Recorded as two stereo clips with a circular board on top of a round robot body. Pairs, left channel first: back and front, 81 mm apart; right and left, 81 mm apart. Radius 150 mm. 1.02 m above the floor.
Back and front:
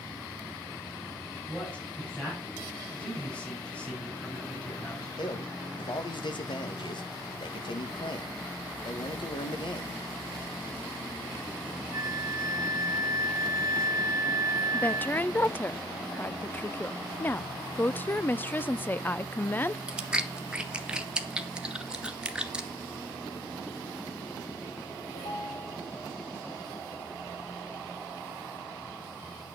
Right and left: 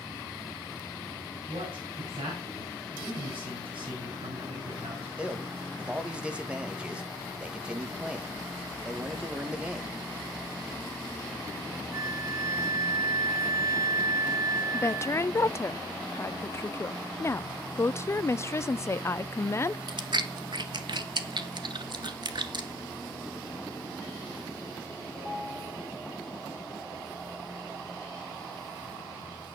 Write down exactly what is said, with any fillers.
What exactly do you seek to see from the people now? Clearly, with all these disadvantages, they continue playing. They wanted to learn the game. Better and better, cried Petruchio. Now, go to your mistress and say, I command.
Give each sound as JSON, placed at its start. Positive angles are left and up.
{"t": 1.5, "sound": "a man speaking", "azimuth_deg": 100, "distance_m": 6.0}
{"t": 5.2, "sound": "a man speaking", "azimuth_deg": 165, "distance_m": 1.9}
{"t": 11.9, "sound": "a flute", "azimuth_deg": 45, "distance_m": 1.1}
{"t": 14.7, "sound": "a woman speaking", "azimuth_deg": -125, "distance_m": 0.6}
{"t": 19.9, "sound": "chewing", "azimuth_deg": 80, "distance_m": 1.2}
{"t": 25.1, "sound": "a ringtone", "azimuth_deg": 165, "distance_m": 5.0}